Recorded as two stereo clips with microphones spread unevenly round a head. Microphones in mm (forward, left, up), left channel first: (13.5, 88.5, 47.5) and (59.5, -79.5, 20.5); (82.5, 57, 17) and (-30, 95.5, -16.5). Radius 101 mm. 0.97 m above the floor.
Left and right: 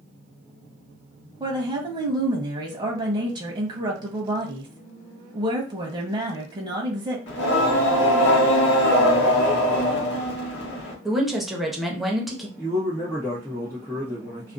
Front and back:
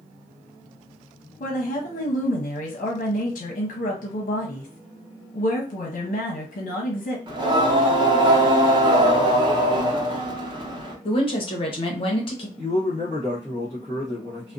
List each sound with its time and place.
1.4 s a woman speaking: 15° right, 0.7 m
7.3 s singing: 125° left, 0.9 m
11.1 s a woman speaking: 5° right, 0.8 m
12.6 s a man speaking: 175° right, 0.8 m